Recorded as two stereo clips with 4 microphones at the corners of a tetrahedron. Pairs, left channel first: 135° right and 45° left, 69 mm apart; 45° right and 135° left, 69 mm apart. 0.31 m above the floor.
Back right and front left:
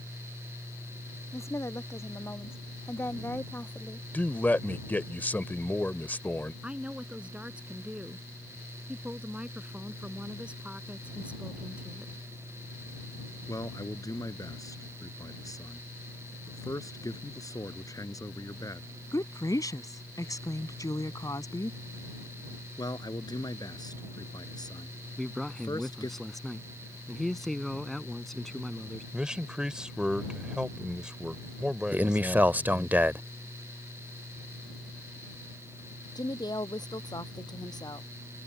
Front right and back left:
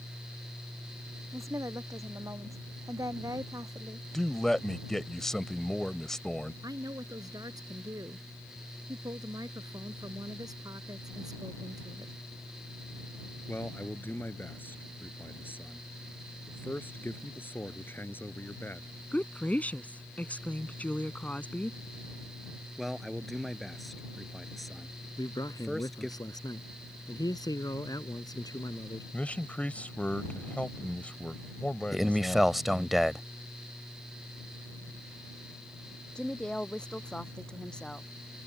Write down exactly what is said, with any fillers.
Miss Miller looked at him a moment, and then, very placidly, "Do let me get you something more, Miss Thorne. I know what those darts can do." He pulled a microphone from one of his pockets and spoke into it. "Well, I will do my best," replied his son. "But first, give me the sword which hangs over your bed." "Good gracious!" exclaimed Julia Crosby. "Well, I will do my best," replied his son. "We brought him first, with give... us last night, and he is to go at once into my mother's." Mission priests were to help in this work more by the enemy fell stone dead. Jimmy Dale whistled softly to himself.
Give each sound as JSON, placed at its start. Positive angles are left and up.
{"t": 1.3, "sound": "a woman speaking", "azimuth_deg": 180}
{"t": 4.1, "sound": "a man speaking", "azimuth_deg": -120}
{"t": 6.6, "sound": "a woman speaking", "azimuth_deg": 115}
{"t": 13.5, "sound": "a man speaking", "azimuth_deg": -105}
{"t": 19.1, "sound": "a woman speaking", "azimuth_deg": -115}
{"t": 22.8, "sound": "a man speaking", "azimuth_deg": -135}
{"t": 25.2, "sound": "a man speaking", "azimuth_deg": -50}
{"t": 29.1, "sound": "a man speaking", "azimuth_deg": -15}
{"t": 31.9, "sound": "a man speaking", "azimuth_deg": 45}
{"t": 36.1, "sound": "a woman speaking", "azimuth_deg": -125}